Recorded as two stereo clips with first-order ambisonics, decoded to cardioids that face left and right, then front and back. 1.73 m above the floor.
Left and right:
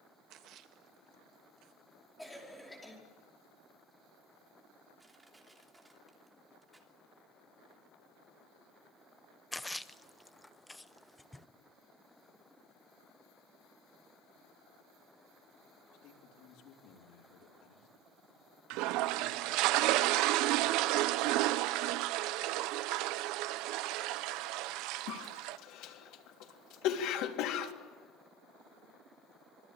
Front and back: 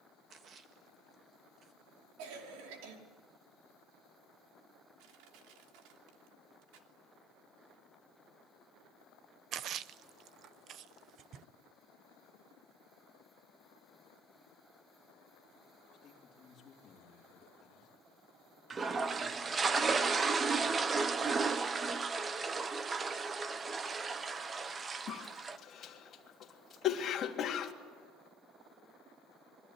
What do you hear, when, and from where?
0.3 s a splash: 125° right, 1.8 m
2.2 s a cough: 175° left, 5 m
5.0 s crushing: 170° right, 3 m
9.5 s a splash: 175° left, 0.7 m
15.9 s a man speaking: 65° left, 4.5 m
18.7 s a toilet flushing: 110° right, 0.9 m
25.1 s a cough: 60° left, 3.5 m